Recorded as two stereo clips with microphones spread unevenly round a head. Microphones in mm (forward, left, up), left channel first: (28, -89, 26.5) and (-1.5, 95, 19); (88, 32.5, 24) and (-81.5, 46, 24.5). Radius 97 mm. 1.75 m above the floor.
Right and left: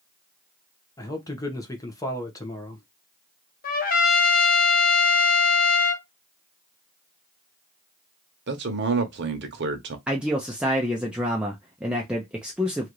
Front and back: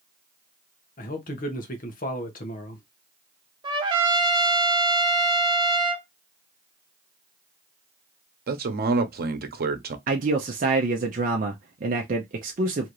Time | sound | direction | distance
1.0 | a man speaking | 20° right | 0.8 m
3.6 | a trumpet | 120° right | 0.6 m
8.5 | a man speaking | 140° left | 0.9 m
10.1 | a man speaking | 175° right | 0.6 m